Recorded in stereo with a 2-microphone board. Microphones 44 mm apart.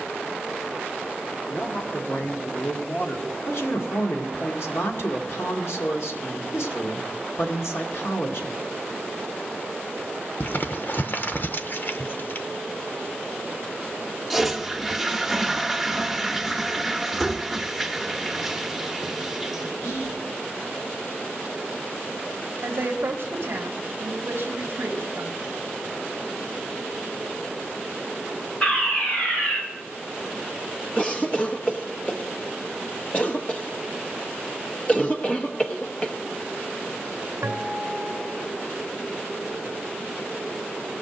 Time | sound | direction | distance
1.5 | a man speaking | 60° left (ahead or behind) | 1.6 m
3.5 | a man speaking | 75° left (ahead or behind) | 1.7 m
10.4 | crumpling | 50° left (ahead or behind) | 0.7 m
14.3 | a toilet flushing | centre (ahead or behind) | 0.7 m
19.8 | whispering | 80° left | 5 m
22.6 | a woman speaking | 65° right (ahead or behind) | 1.7 m
28.6 | a fire alarm | 35° left (ahead or behind) | 2.5 m
31.0 | a cough | 30° left (ahead or behind) | 0.7 m
37.4 | a guitar | 70° right (ahead or behind) | 2 m